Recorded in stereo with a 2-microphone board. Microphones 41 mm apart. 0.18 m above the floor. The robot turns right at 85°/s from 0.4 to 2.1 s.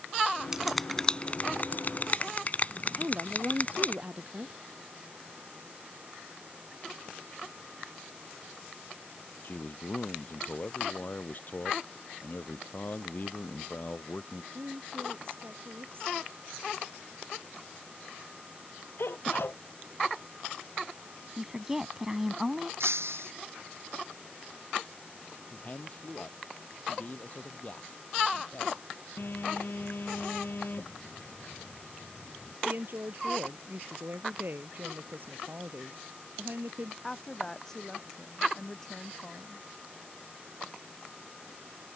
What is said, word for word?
And on the run too, Agatha. She was groomed until every wire was taut and every cog, lever, and valve working. You forget that I am only... His hands flew up. He gave a sort of gasp and fell. He and George Ward used to go every day during the Christmas holidays behind the kids. After that, she left him and returned home.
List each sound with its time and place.
0.5 s a finger snap: 15° right (ahead or behind); by 4.0 s 40° left (ahead or behind)
3.0 s a woman speaking: 40° right (ahead or behind)
9.4 s a man speaking: 50° left (ahead or behind)
14.5 s a woman speaking: 60° right (ahead or behind)
19.0 s a sneeze: 65° left (ahead or behind)
21.4 s a woman speaking: 10° right (ahead or behind)
22.8 s breaking glass: 80° right
25.5 s a man speaking: 40° left (ahead or behind)
29.2 s a phone buzzing: 60° left (ahead or behind)
32.6 s a woman speaking: 55° right (ahead or behind)
37.0 s a woman speaking: 10° left (ahead or behind)